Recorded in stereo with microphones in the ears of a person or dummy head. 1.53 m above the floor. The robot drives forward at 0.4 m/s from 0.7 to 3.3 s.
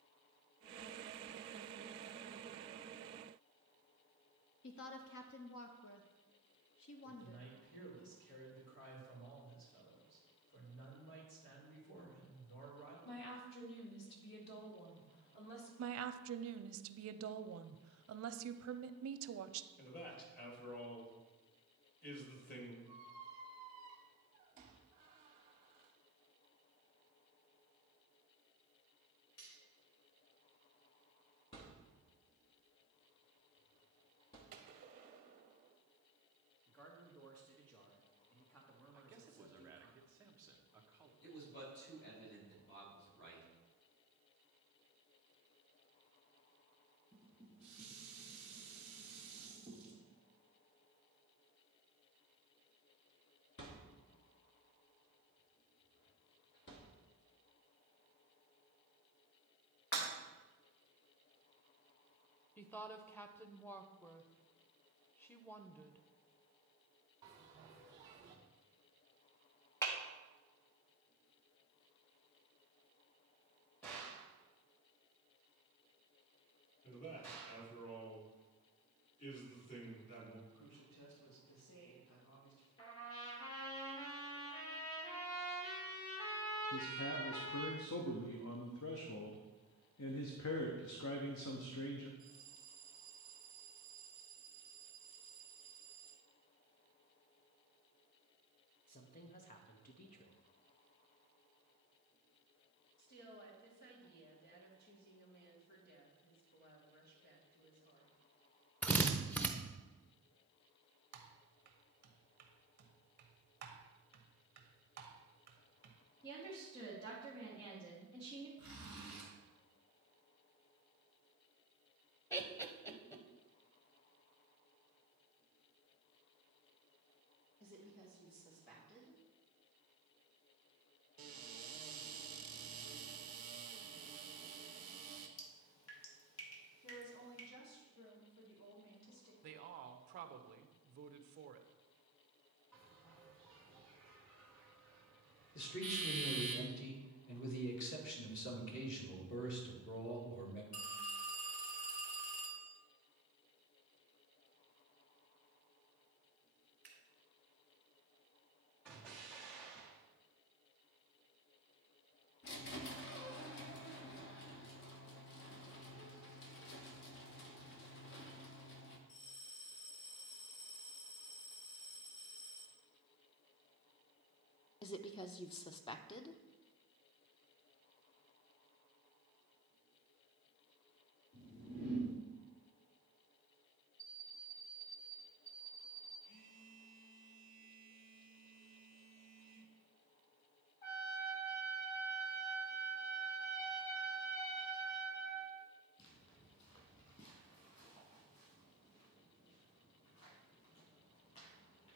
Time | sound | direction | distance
4.6 | a woman speaking | 60° left (ahead or behind) | 0.5 m
7.0 | a man speaking | 55° left (ahead or behind) | 2.5 m
13.1 | a woman speaking | 55° left (ahead or behind) | 2 m
15.8 | a woman speaking | 80° right | 0.6 m
19.8 | a man speaking | 45° left (ahead or behind) | 2.5 m
22.9 | a squeak | 20° right (ahead or behind) | 1.0 m
29.4 | cutlery clinking | 50° left (ahead or behind) | 1.9 m
31.5 | a thud | 20° left (ahead or behind) | 1.1 m
34.5 | a gunshot | 30° right (ahead or behind) | 0.9 m
36.7 | a man speaking | 10° left (ahead or behind) | 1.5 m
38.9 | a man speaking | 15° right (ahead or behind) | 1.0 m
41.2 | a man speaking | 55° left (ahead or behind) | 4 m
47.1 | dishes clattering | 5° right (ahead or behind) | 1.3 m
53.6 | a thud | 50° left (ahead or behind) | 1.3 m
59.9 | breaking glass | 65° left (ahead or behind) | 2 m
62.6 | a woman speaking | 5° left (ahead or behind) | 0.7 m
67.2 | a bell | 15° right (ahead or behind) | 0.7 m
69.8 | a clap | 10° left (ahead or behind) | 1.0 m
73.8 | a gunshot | 10° left (ahead or behind) | 2.5 m
76.8 | a man speaking | 40° left (ahead or behind) | 4 m
80.5 | a man speaking | 70° left (ahead or behind) | 1.5 m
82.8 | a trumpet | 25° left (ahead or behind) | 2.5 m
86.7 | a man speaking | 65° left (ahead or behind) | 0.8 m
92.2 | a bell | 15° right (ahead or behind) | 1.1 m
98.9 | a woman speaking | 35° left (ahead or behind) | 1.0 m
103.0 | a woman speaking | 45° left (ahead or behind) | 1.9 m
108.8 | a drill | 5° left (ahead or behind) | 0.6 m
111.1 | typing on a keyboard | 55° right (ahead or behind) | 1.1 m
116.2 | a woman speaking | 15° left (ahead or behind) | 1.8 m
118.6 | a zipper | 65° left (ahead or behind) | 3.5 m
122.3 | laughter | 10° left (ahead or behind) | 0.8 m
127.6 | a woman speaking | 50° left (ahead or behind) | 2.5 m
131.2 | a cupboard door | 45° right (ahead or behind) | 1.0 m
135.4 | dripping | 70° left (ahead or behind) | 1.3 m
136.8 | a woman speaking | 80° left | 3 m
139.4 | a man speaking | 45° right (ahead or behind) | 0.7 m
142.7 | a bell | centre (ahead or behind) | 1.5 m
145.6 | a man speaking | 55° left (ahead or behind) | 2 m
150.7 | a phone ringing | 40° left (ahead or behind) | 1.1 m
156.8 | scissors | 5° left (ahead or behind) | 2.0 m
158.8 | an explosion | 5° left (ahead or behind) | 1.6 m
162.4 | a squeak | 55° left (ahead or behind) | 0.9 m
169.1 | a bell | 60° left (ahead or behind) | 3 m
174.8 | a woman speaking | 25° left (ahead or behind) | 0.5 m
181.3 | a whoosh | 70° left (ahead or behind) | 3.5 m
184.0 | an alarm clock | 10° left (ahead or behind) | 0.6 m
186.2 | a phone buzzing | 65° left (ahead or behind) | 2 m
190.8 | a trumpet | 45° left (ahead or behind) | 4 m
196.0 | footsteps | 25° left (ahead or behind) | 2.5 m